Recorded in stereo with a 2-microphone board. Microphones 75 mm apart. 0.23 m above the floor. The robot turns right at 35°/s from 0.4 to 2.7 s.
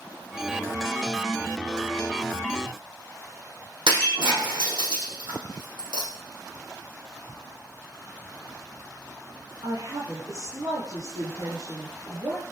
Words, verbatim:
I haven't the slightest intention of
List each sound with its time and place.
3.9 s breaking glass: 85° right, 5 m
9.6 s a woman speaking: 55° right (ahead or behind), 5.5 m